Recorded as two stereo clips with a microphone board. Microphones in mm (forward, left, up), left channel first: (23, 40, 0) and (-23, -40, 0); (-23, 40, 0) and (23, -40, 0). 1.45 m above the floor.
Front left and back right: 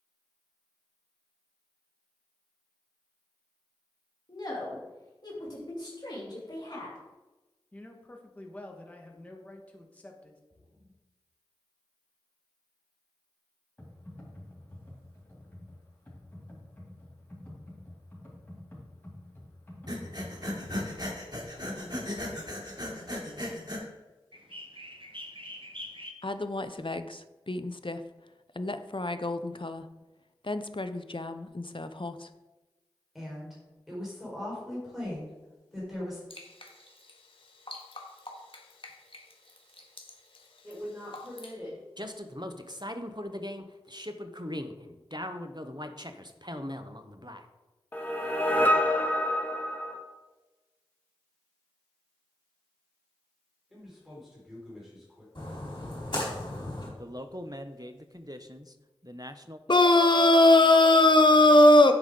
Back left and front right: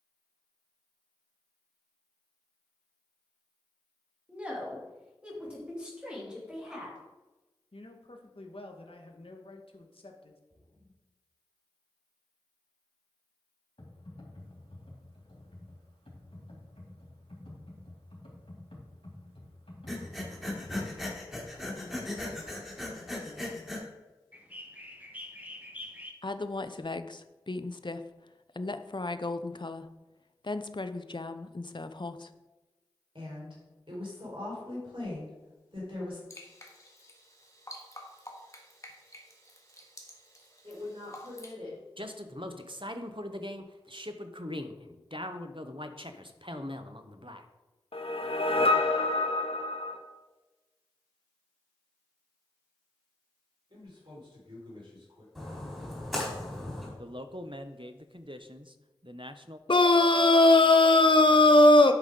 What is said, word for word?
No, it would have been strange if they had. You know perfectly well that I have no right to accept it. Add the whites of eggs, beaten stiff, and let fry a golden colour. Then spread with jam and serve hot. And it was so awfully plain that there was... It would not permit it. Just at the most exciting point of the game, the ship would careen, and down would go the white checkers pell-mell among the black. In response to Gilgamesh's question, the local men gave the conditions, the national...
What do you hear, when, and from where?
4.3 s a woman speaking: 15° left, 3 m; by 7.0 s 20° left, 4.5 m
7.7 s a man speaking: 135° left, 1.4 m
10.5 s a splash: 155° right, 3.5 m
13.8 s typing on a keyboard: 125° left, 3.5 m
19.9 s breathing: 150° right, 1.5 m
24.3 s a bird: 130° right, 0.9 m
26.2 s a woman speaking: 85° left, 0.6 m
33.1 s a woman speaking: 35° right, 4.5 m
36.3 s dripping: 65° left, 1.4 m
40.6 s a woman speaking: 55° right, 4.5 m
42.0 s a man speaking: 85° right, 0.8 m
47.9 s a whoosh: 130° left, 1.0 m
53.7 s a man speaking: 35° right, 4.5 m
55.4 s a splash: 30° left, 4 m
57.0 s a man speaking: 80° right, 0.5 m
59.7 s a scream: 90° left, 0.6 m